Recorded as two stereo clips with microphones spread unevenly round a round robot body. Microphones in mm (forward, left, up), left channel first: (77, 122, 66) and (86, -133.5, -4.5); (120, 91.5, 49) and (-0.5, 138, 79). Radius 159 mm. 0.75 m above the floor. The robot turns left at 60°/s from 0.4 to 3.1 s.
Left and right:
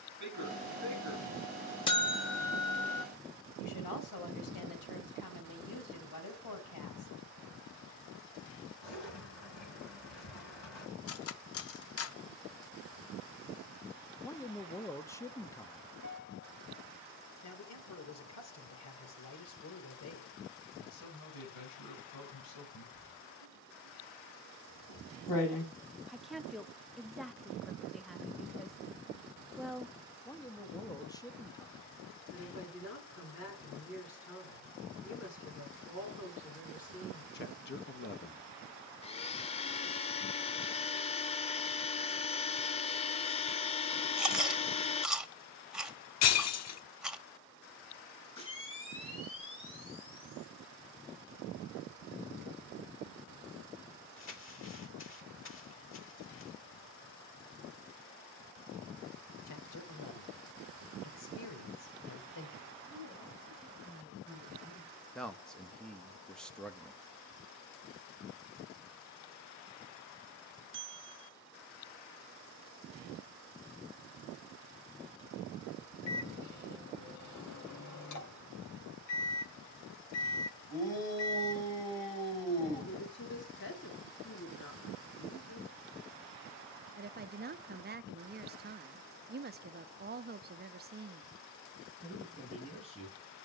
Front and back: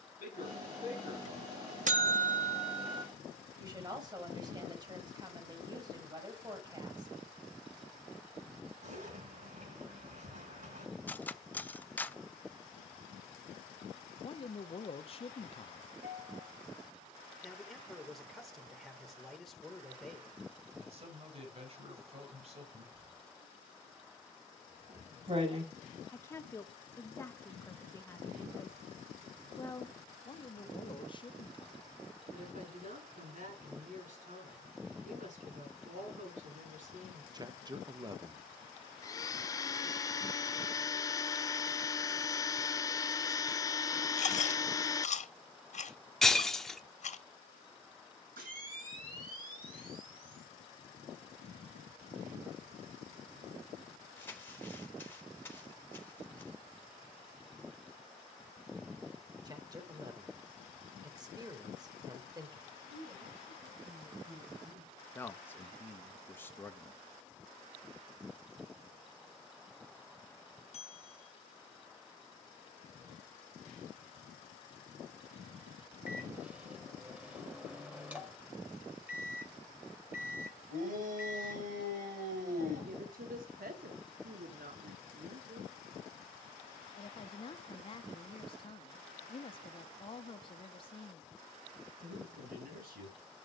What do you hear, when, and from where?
0.2 s a man speaking: 40° right, 8.5 m; by 1.8 s 120° right, 8.5 m
1.9 s a buzzer: 175° left, 1.3 m; by 3.0 s 105° left, 1.3 m
3.6 s a woman speaking: 100° left, 4 m
8.8 s a zipper: 140° left, 9.5 m
11.1 s cutlery clinking: 60° left, 0.9 m
14.2 s a man speaking: 5° left, 0.9 m
16.0 s a guitar: 140° left, 4.5 m
17.4 s a man speaking: 65° left, 3.5 m
20.8 s a man speaking: 115° left, 5 m
22.9 s writing: 115° left, 6 m
26.1 s a woman speaking: 25° right, 1.1 m
30.2 s a man speaking: 10° left, 1.7 m
32.3 s a woman speaking: 140° left, 9 m
37.3 s a man speaking: 115° left, 1.1 m
39.0 s a blender: 50° left, 0.5 m
44.2 s chewing: 5° right, 1.9 m
46.2 s breaking glass: 65° left, 1.1 m
48.4 s a camera shutter: 165° left, 8 m
54.2 s crumpling: 50° left, 3.5 m
59.5 s a man speaking: 95° left, 3.5 m
62.9 s a woman speaking: 165° left, 6.5 m
65.2 s a man speaking: 25° right, 0.9 m
70.7 s a bell: 50° right, 1.0 m
76.1 s a microwave: 80° left, 3 m
80.7 s a shout: 160° left, 5.5 m
82.9 s a woman speaking: 150° left, 1.5 m
87.0 s a woman speaking: 55° right, 0.8 m
92.0 s a man speaking: 165° left, 7 m